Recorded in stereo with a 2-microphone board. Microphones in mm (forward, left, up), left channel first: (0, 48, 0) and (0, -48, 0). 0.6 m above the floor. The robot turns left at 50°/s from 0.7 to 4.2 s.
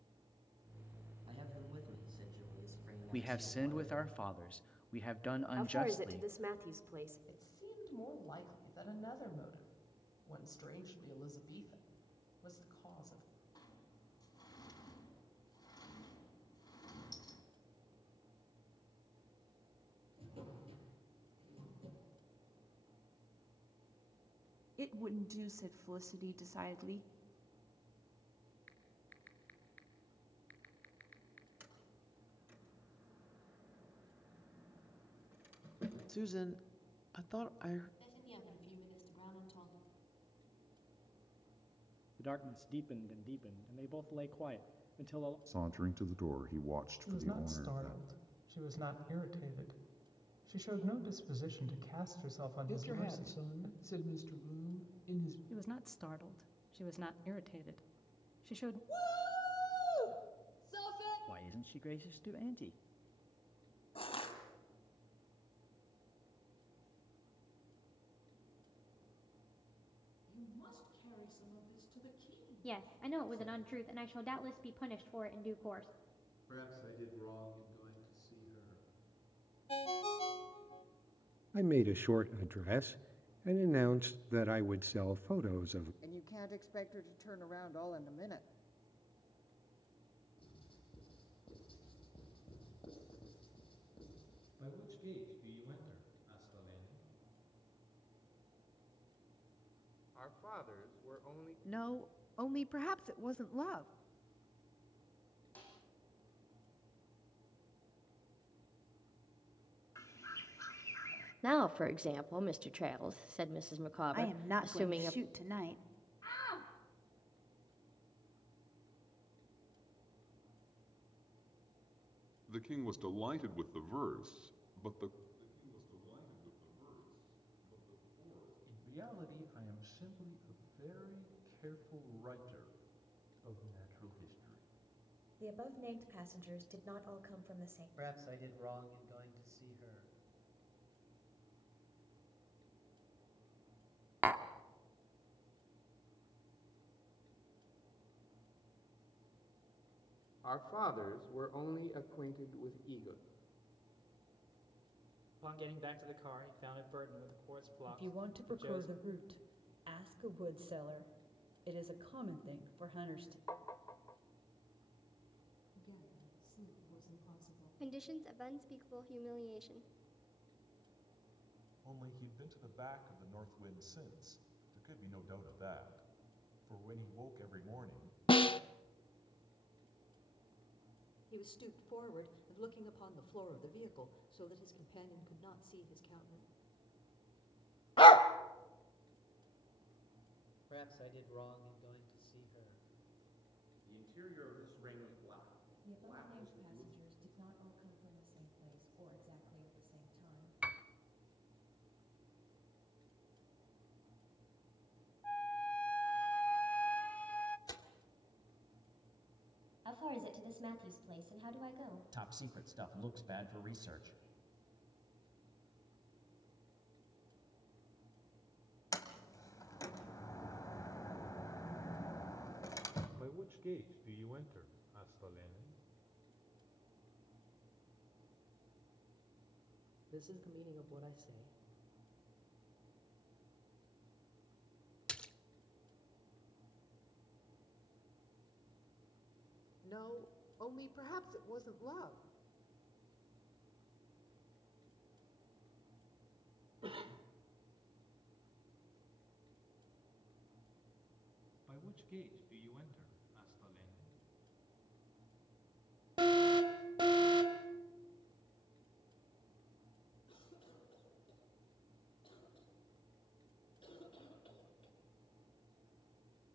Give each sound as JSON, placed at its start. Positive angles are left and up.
{"t": 1.3, "sound": "a man speaking", "azimuth_deg": -80, "distance_m": 5.5}
{"t": 3.1, "sound": "a man speaking", "side_deg": -5, "distance_m": 0.9}
{"t": 5.6, "sound": "a woman speaking", "side_deg": -25, "distance_m": 1.8}
{"t": 7.3, "sound": "a woman speaking", "side_deg": 40, "distance_m": 4.0}
{"t": 13.6, "sound": "a sliding door", "side_deg": 45, "distance_m": 3.5}
{"t": 20.2, "sound": "a drawer", "side_deg": -75, "distance_m": 6.5}
{"t": 24.8, "sound": "a woman speaking", "side_deg": -35, "distance_m": 1.2}
{"t": 28.7, "sound": "typing on a keyboard", "side_deg": 20, "distance_m": 2.5}
{"t": 31.6, "sound": "a sliding door", "side_deg": -20, "distance_m": 5.5}
{"t": 36.1, "sound": "a woman speaking", "side_deg": 5, "distance_m": 0.9}
{"t": 38.0, "sound": "a woman speaking", "side_deg": 80, "distance_m": 5.5}
{"t": 42.2, "sound": "a man speaking", "side_deg": 5, "distance_m": 0.9}
{"t": 45.5, "sound": "a man speaking", "side_deg": -30, "distance_m": 0.7}
{"t": 47.1, "sound": "a woman speaking", "side_deg": -45, "distance_m": 3.0}
{"t": 52.7, "sound": "a woman speaking", "side_deg": 30, "distance_m": 2.5}
{"t": 55.5, "sound": "a woman speaking", "side_deg": 5, "distance_m": 1.1}
{"t": 58.9, "sound": "a shout", "side_deg": 45, "distance_m": 1.8}
{"t": 61.3, "sound": "a man speaking", "side_deg": 20, "distance_m": 0.6}
{"t": 64.0, "sound": "crushing", "side_deg": 80, "distance_m": 3.5}
{"t": 70.3, "sound": "a man speaking", "side_deg": 50, "distance_m": 8.5}
{"t": 72.6, "sound": "a woman speaking", "side_deg": 10, "distance_m": 1.1}
{"t": 76.5, "sound": "a man speaking", "side_deg": 40, "distance_m": 8.0}
{"t": 79.7, "sound": "a ringtone", "side_deg": 85, "distance_m": 1.5}
{"t": 81.5, "sound": "a man speaking", "side_deg": -25, "distance_m": 0.6}
{"t": 86.0, "sound": "a woman speaking", "side_deg": 40, "distance_m": 0.9}
{"t": 90.4, "sound": "writing", "side_deg": 65, "distance_m": 10.0}
{"t": 94.6, "sound": "a man speaking", "side_deg": -35, "distance_m": 7.5}
{"t": 100.2, "sound": "a man speaking", "side_deg": 10, "distance_m": 2.0}
{"t": 101.7, "sound": "a woman speaking", "side_deg": 10, "distance_m": 0.6}
{"t": 105.5, "sound": "a snare drum", "side_deg": 15, "distance_m": 9.5}
{"t": 110.0, "sound": "a bird", "side_deg": 30, "distance_m": 1.2}
{"t": 111.4, "sound": "a woman speaking", "side_deg": -10, "distance_m": 0.8}
{"t": 114.1, "sound": "a woman speaking", "side_deg": -25, "distance_m": 1.2}
{"t": 116.2, "sound": "a shout", "side_deg": 40, "distance_m": 1.3}
{"t": 122.5, "sound": "a man speaking", "side_deg": -10, "distance_m": 1.3}
{"t": 125.3, "sound": "a man speaking", "side_deg": -55, "distance_m": 9.5}
{"t": 128.7, "sound": "a man speaking", "side_deg": -40, "distance_m": 4.5}
{"t": 135.4, "sound": "a woman speaking", "side_deg": -25, "distance_m": 2.5}
{"t": 138.0, "sound": "a man speaking", "side_deg": -30, "distance_m": 3.5}
{"t": 144.2, "sound": "tapping", "side_deg": -20, "distance_m": 1.4}
{"t": 150.4, "sound": "a man speaking", "side_deg": 50, "distance_m": 2.0}
{"t": 155.4, "sound": "a man speaking", "side_deg": -60, "distance_m": 2.0}
{"t": 157.9, "sound": "a woman speaking", "side_deg": -75, "distance_m": 2.0}
{"t": 163.5, "sound": "tapping", "side_deg": 35, "distance_m": 0.9}
{"t": 165.8, "sound": "a woman speaking", "side_deg": 50, "distance_m": 6.5}
{"t": 167.8, "sound": "a woman speaking", "side_deg": -5, "distance_m": 1.4}
{"t": 171.8, "sound": "a man speaking", "side_deg": -45, "distance_m": 2.5}
{"t": 178.3, "sound": "a snare drum", "side_deg": 65, "distance_m": 0.6}
{"t": 181.3, "sound": "a woman speaking", "side_deg": 60, "distance_m": 2.0}
{"t": 188.0, "sound": "a dog barking", "side_deg": 65, "distance_m": 1.1}
{"t": 190.7, "sound": "a man speaking", "side_deg": 70, "distance_m": 3.0}
{"t": 193.9, "sound": "a man speaking", "side_deg": -45, "distance_m": 8.0}
{"t": 195.8, "sound": "a woman speaking", "side_deg": -75, "distance_m": 5.0}
{"t": 200.6, "sound": "a piano", "side_deg": -10, "distance_m": 0.8}
{"t": 205.2, "sound": "a flute", "side_deg": 15, "distance_m": 0.8}
{"t": 207.7, "sound": "tearing paper", "side_deg": 40, "distance_m": 1.9}
{"t": 209.8, "sound": "a woman speaking", "side_deg": -60, "distance_m": 3.5}
{"t": 212.1, "sound": "a man speaking", "side_deg": -50, "distance_m": 3.0}
{"t": 218.9, "sound": "a sliding door", "side_deg": 35, "distance_m": 2.0}
{"t": 223.2, "sound": "a man speaking", "side_deg": -25, "distance_m": 1.4}
{"t": 230.1, "sound": "a man speaking", "side_deg": -55, "distance_m": 1.8}
{"t": 235.1, "sound": "a splash", "side_deg": 10, "distance_m": 0.6}
{"t": 239.8, "sound": "a woman speaking", "side_deg": 50, "distance_m": 1.6}
{"t": 246.8, "sound": "a cough", "side_deg": -65, "distance_m": 1.7}
{"t": 251.7, "sound": "a man speaking", "side_deg": -15, "distance_m": 4.5}
{"t": 256.2, "sound": "an alarm", "side_deg": -55, "distance_m": 2.5}
{"t": 260.3, "sound": "a cough", "side_deg": 65, "distance_m": 9.5}